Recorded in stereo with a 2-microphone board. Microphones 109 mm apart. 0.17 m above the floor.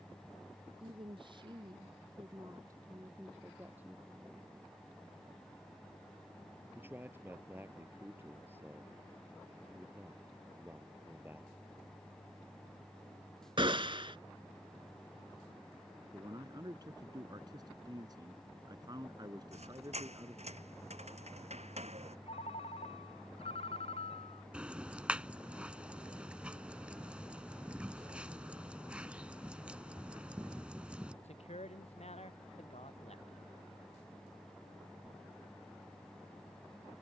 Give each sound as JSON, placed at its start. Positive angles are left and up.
{"t": 0.8, "sound": "a woman speaking", "side_deg": -55}
{"t": 6.8, "sound": "a man speaking", "side_deg": -20}
{"t": 13.6, "sound": "a gunshot", "side_deg": -50}
{"t": 16.1, "sound": "a man speaking", "side_deg": -40}
{"t": 19.5, "sound": "a squeak", "side_deg": -85}
{"t": 22.3, "sound": "a ringtone", "side_deg": 70}
{"t": 24.5, "sound": "ticking", "side_deg": -10}
{"t": 31.2, "sound": "a man speaking", "side_deg": 80}